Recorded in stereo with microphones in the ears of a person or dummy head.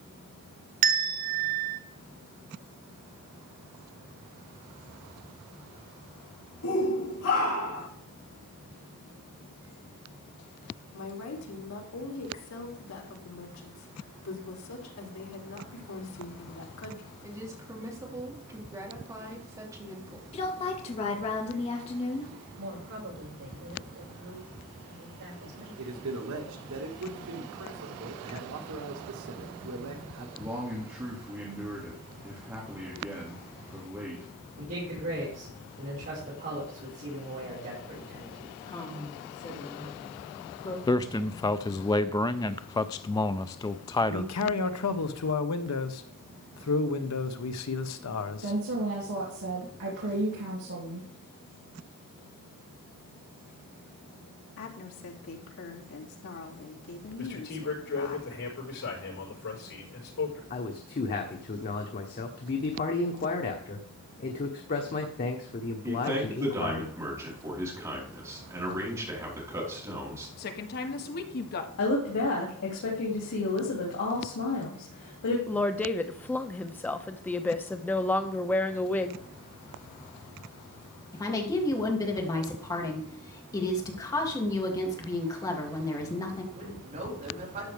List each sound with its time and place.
0.8 s a bell: 45° right (ahead or behind), 0.8 m
6.6 s a shout: 80° left, 3.5 m
10.9 s a woman speaking: 80° left, 3 m
17.2 s a woman speaking: 20° right (ahead or behind), 3 m
20.3 s a woman speaking: 30° left (ahead or behind), 2 m
22.6 s a woman speaking: 75° right (ahead or behind), 6.5 m
25.8 s a man speaking: 70° right (ahead or behind), 2.0 m
30.4 s a man speaking: 15° right (ahead or behind), 2.5 m
34.6 s a man speaking: 50° right (ahead or behind), 5.5 m
38.6 s a woman speaking: 25° left (ahead or behind), 3.5 m
40.9 s a man speaking: 20° left (ahead or behind), 0.5 m
44.1 s a man speaking: 85° left, 1.3 m
48.4 s a woman speaking: 75° right (ahead or behind), 3 m
54.6 s a woman speaking: 80° left, 3 m
57.2 s a man speaking: 85° left, 5 m
60.5 s a man speaking: 45° left (ahead or behind), 1.1 m
65.8 s a man speaking: 20° right (ahead or behind), 4.5 m
70.4 s a woman speaking: 50° left (ahead or behind), 1.7 m
71.8 s a woman speaking: 70° left (ahead or behind), 2.5 m
75.5 s a woman speaking: 10° left (ahead or behind), 0.8 m
81.1 s a woman speaking: 20° left (ahead or behind), 2.5 m
86.5 s a woman speaking: 45° right (ahead or behind), 8 m